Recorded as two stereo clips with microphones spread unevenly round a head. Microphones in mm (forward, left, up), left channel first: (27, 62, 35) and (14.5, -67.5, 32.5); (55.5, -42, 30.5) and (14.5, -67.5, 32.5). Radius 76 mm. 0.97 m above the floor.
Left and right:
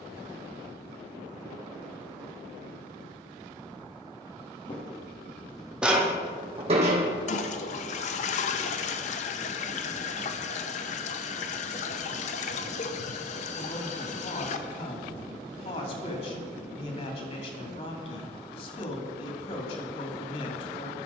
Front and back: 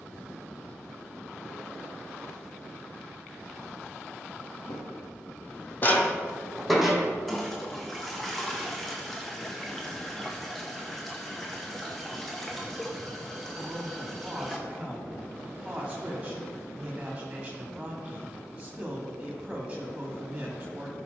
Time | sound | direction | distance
4.7 | footsteps | 30° left | 2.5 m
7.3 | a toilet flushing | 120° left | 0.6 m
13.6 | a man speaking | 130° left | 1.8 m